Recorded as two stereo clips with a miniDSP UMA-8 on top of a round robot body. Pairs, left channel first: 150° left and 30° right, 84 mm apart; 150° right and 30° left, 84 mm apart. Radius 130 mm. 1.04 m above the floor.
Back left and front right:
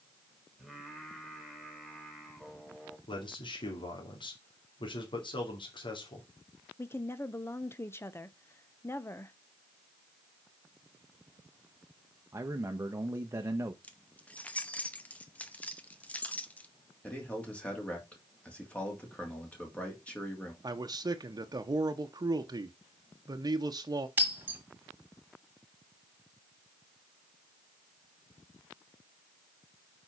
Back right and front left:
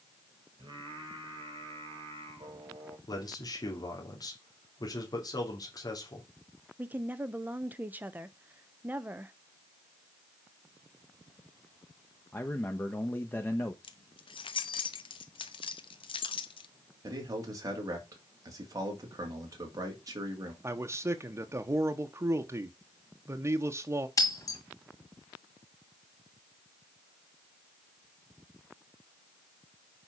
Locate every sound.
0.6 s singing: 65° left, 4 m
3.1 s a man speaking: 170° left, 3 m
6.8 s a woman speaking: 95° left, 1.0 m
12.3 s a man speaking: 85° right, 1.1 m
13.8 s keys jangling: 135° right, 1.0 m
17.0 s a man speaking: 75° left, 3 m
20.6 s a man speaking: 20° right, 1.1 m
24.2 s breaking glass: 95° right, 1.9 m